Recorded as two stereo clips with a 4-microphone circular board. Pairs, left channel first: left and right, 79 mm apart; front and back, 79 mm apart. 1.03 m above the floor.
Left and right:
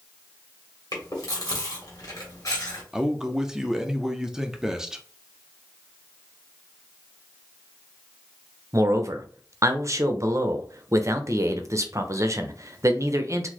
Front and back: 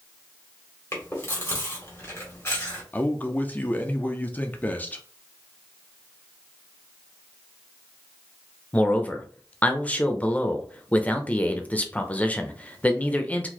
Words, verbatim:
I will go with you anywhere you think best. Moreover, I will show below, without the aid of this proposition, that neither int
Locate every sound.
0.9 s chewing: 50° left, 1.6 m
2.9 s a man speaking: 25° right, 0.5 m
8.7 s a man speaking: 65° right, 0.6 m